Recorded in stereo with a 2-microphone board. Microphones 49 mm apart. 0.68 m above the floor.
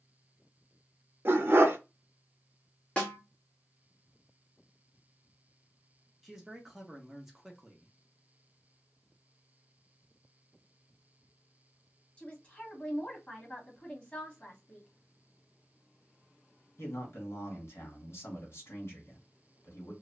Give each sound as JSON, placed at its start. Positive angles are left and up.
{"t": 1.2, "sound": "a dog barking", "side_deg": -45, "distance_m": 0.6}
{"t": 3.0, "sound": "a snare drum", "side_deg": 25, "distance_m": 1.2}
{"t": 6.2, "sound": "a man speaking", "side_deg": -5, "distance_m": 0.9}
{"t": 12.2, "sound": "a woman speaking", "side_deg": 25, "distance_m": 1.7}
{"t": 16.8, "sound": "a man speaking", "side_deg": 60, "distance_m": 1.6}